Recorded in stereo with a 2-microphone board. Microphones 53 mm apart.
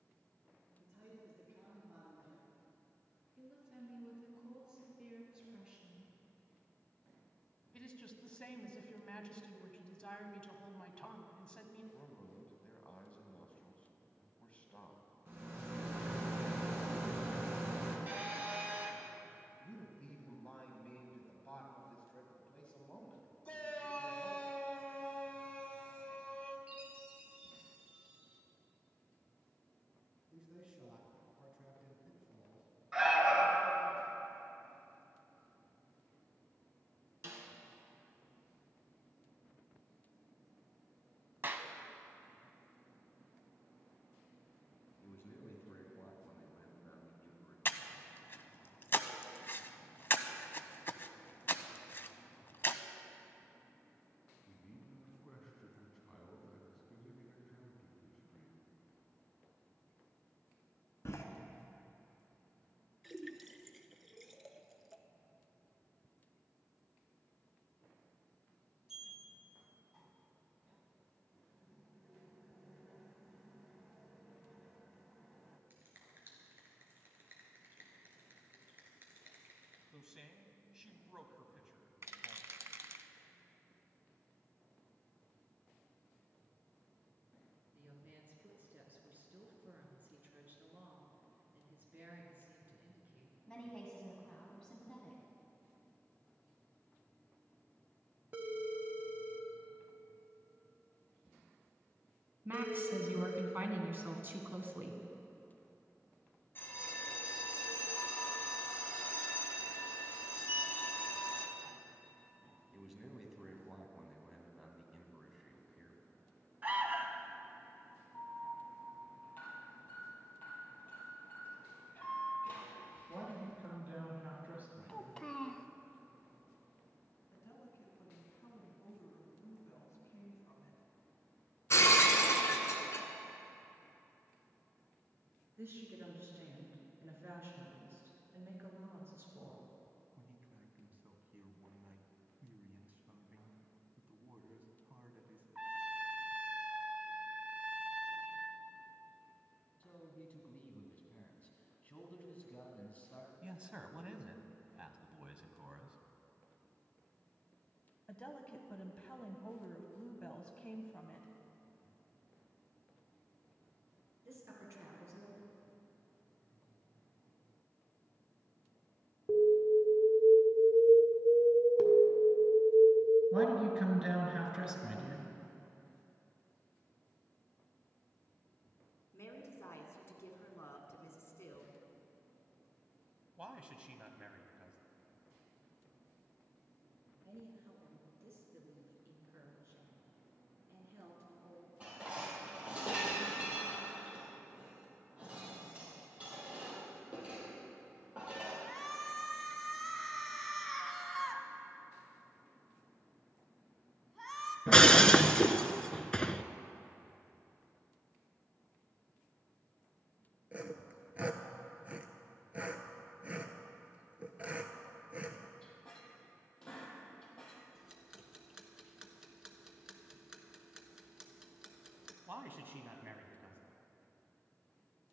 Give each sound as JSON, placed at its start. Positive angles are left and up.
{"t": 0.8, "sound": "a man speaking", "side_deg": -55, "distance_m": 5.5}
{"t": 3.4, "sound": "a woman speaking", "side_deg": -15, "distance_m": 3.0}
{"t": 7.7, "sound": "a woman speaking", "side_deg": 20, "distance_m": 1.2}
{"t": 11.9, "sound": "a man speaking", "side_deg": 25, "distance_m": 1.3}
{"t": 15.3, "sound": "a rattle", "side_deg": -45, "distance_m": 2.5}
{"t": 18.1, "sound": "a phone buzzing", "side_deg": -35, "distance_m": 2.0}
{"t": 19.6, "sound": "a man speaking", "side_deg": 25, "distance_m": 1.4}
{"t": 23.4, "sound": "a shout", "side_deg": 25, "distance_m": 1.6}
{"t": 26.7, "sound": "a chime", "side_deg": -25, "distance_m": 2.5}
{"t": 30.3, "sound": "a man speaking", "side_deg": -20, "distance_m": 3.0}
{"t": 32.9, "sound": "an alarm", "side_deg": -15, "distance_m": 2.5}
{"t": 37.2, "sound": "a snare drum", "side_deg": -60, "distance_m": 2.0}
{"t": 41.4, "sound": "a clap", "side_deg": -40, "distance_m": 1.0}
{"t": 45.0, "sound": "a man speaking", "side_deg": 50, "distance_m": 2.5}
{"t": 47.6, "sound": "breathing", "side_deg": 45, "distance_m": 0.5}
{"t": 54.5, "sound": "a man speaking", "side_deg": 5, "distance_m": 2.0}
{"t": 61.0, "sound": "a door slam", "side_deg": 65, "distance_m": 1.4}
{"t": 63.0, "sound": "a splash", "side_deg": -5, "distance_m": 0.7}
{"t": 68.9, "sound": "a sliding door", "side_deg": -10, "distance_m": 1.4}
{"t": 75.7, "sound": "a finger snap", "side_deg": -40, "distance_m": 2.5}
{"t": 79.9, "sound": "a man speaking", "side_deg": -10, "distance_m": 1.2}
{"t": 82.0, "sound": "a rattle", "side_deg": -60, "distance_m": 0.7}
{"t": 87.7, "sound": "a woman speaking", "side_deg": -35, "distance_m": 2.5}
{"t": 93.5, "sound": "a woman speaking", "side_deg": 15, "distance_m": 1.7}
{"t": 98.3, "sound": "a phone ringing", "side_deg": -30, "distance_m": 0.7}
{"t": 102.5, "sound": "a woman speaking", "side_deg": -40, "distance_m": 1.6}
{"t": 106.5, "sound": "a bell", "side_deg": 45, "distance_m": 1.5}
{"t": 110.5, "sound": "a sliding door", "side_deg": -45, "distance_m": 0.7}
{"t": 112.7, "sound": "a man speaking", "side_deg": -5, "distance_m": 1.7}
{"t": 116.6, "sound": "an alarm", "side_deg": -30, "distance_m": 0.9}
{"t": 118.1, "sound": "an alarm", "side_deg": 35, "distance_m": 5.5}
{"t": 123.1, "sound": "a man speaking", "side_deg": -30, "distance_m": 3.5}
{"t": 124.9, "sound": "a child speaking", "side_deg": 15, "distance_m": 0.7}
{"t": 127.3, "sound": "a woman speaking", "side_deg": 60, "distance_m": 2.5}
{"t": 131.7, "sound": "breaking glass", "side_deg": 65, "distance_m": 1.7}
{"t": 135.6, "sound": "a woman speaking", "side_deg": -50, "distance_m": 3.5}
{"t": 140.2, "sound": "a man speaking", "side_deg": -35, "distance_m": 1.4}
{"t": 145.6, "sound": "a trumpet", "side_deg": -20, "distance_m": 0.7}
{"t": 149.8, "sound": "a man speaking", "side_deg": 30, "distance_m": 2.0}
{"t": 153.4, "sound": "a man speaking", "side_deg": -20, "distance_m": 1.1}
{"t": 158.1, "sound": "a woman speaking", "side_deg": 20, "distance_m": 1.0}
{"t": 164.2, "sound": "a woman speaking", "side_deg": -65, "distance_m": 4.5}
{"t": 169.3, "sound": "an alarm", "side_deg": 5, "distance_m": 1.8}
{"t": 173.3, "sound": "a man speaking", "side_deg": -15, "distance_m": 2.5}
{"t": 179.1, "sound": "a woman speaking", "side_deg": 55, "distance_m": 1.7}
{"t": 183.4, "sound": "a man speaking", "side_deg": -20, "distance_m": 1.1}
{"t": 187.2, "sound": "a woman speaking", "side_deg": -60, "distance_m": 3.0}
{"t": 191.8, "sound": "dishes clattering", "side_deg": -25, "distance_m": 5.0}
{"t": 198.6, "sound": "a shout", "side_deg": 5, "distance_m": 1.6}
{"t": 204.7, "sound": "breaking glass", "side_deg": 15, "distance_m": 0.6}
{"t": 210.5, "sound": "sawing", "side_deg": -30, "distance_m": 1.0}
{"t": 215.6, "sound": "a squeak", "side_deg": 15, "distance_m": 3.0}
{"t": 217.8, "sound": "ticking", "side_deg": -15, "distance_m": 1.2}
{"t": 222.3, "sound": "a man speaking", "side_deg": -40, "distance_m": 1.3}